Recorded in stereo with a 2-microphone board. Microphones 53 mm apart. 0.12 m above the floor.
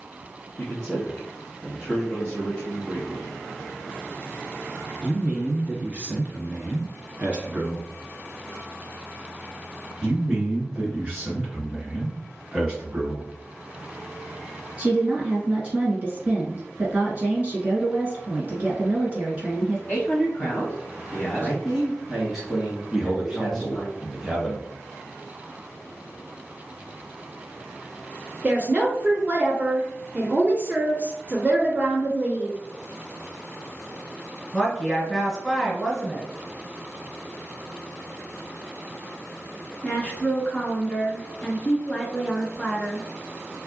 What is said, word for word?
You considered and turned on Sir Richmond gravely. You mean that you sent a man? Asked the girl. You mean that you sent a man? Asked the girl. She did not have much money to spend, but thought James should go to West Point to get the military training his... Eight hundred crowns? Yeah, I think, I exclaimed. He held a council in the cabin. There's no proof whatever. It only serves to clear the ground with leaves. Lucky I passed by, wasn't it? Nashville colander and heaped lightly on a platter.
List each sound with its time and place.
0.6 s a man speaking: 15° left (ahead or behind), 1.2 m
5.0 s a man speaking: 25° right (ahead or behind), 1.2 m
10.0 s a man speaking: 15° right (ahead or behind), 1.6 m
14.8 s a woman speaking: 30° right (ahead or behind), 1.4 m
19.9 s a man speaking: 40° left (ahead or behind), 2.0 m
21.4 s a man speaking: 10° right (ahead or behind), 1.6 m
22.9 s a man speaking: centre (ahead or behind), 1.2 m
28.4 s a woman speaking: 20° right (ahead or behind), 1.6 m
34.5 s a woman speaking: 10° left (ahead or behind), 1.3 m
39.8 s a woman speaking: 20° left (ahead or behind), 1.1 m